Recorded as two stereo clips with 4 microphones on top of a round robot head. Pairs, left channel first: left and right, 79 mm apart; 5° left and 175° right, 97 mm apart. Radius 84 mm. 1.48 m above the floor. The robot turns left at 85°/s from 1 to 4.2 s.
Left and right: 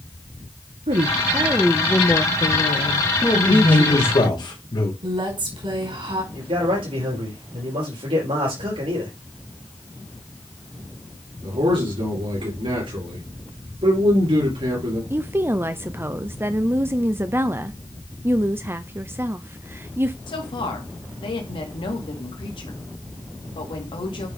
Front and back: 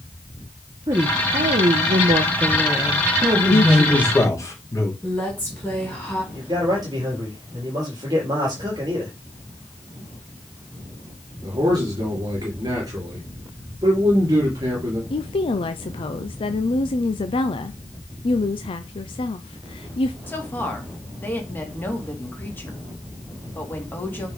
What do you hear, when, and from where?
0.9 s a woman speaking: 115° right, 0.9 m; by 4.2 s 25° right, 0.9 m
3.2 s a man speaking: 145° left, 3.5 m; by 4.9 s 65° left, 3.5 m
5.0 s a woman speaking: 75° right, 5 m
6.3 s a man speaking: 115° right, 4.5 m
11.4 s a man speaking: 120° right, 4.5 m
15.1 s a woman speaking: 30° right, 0.7 m
20.3 s a woman speaking: 75° left, 2.5 m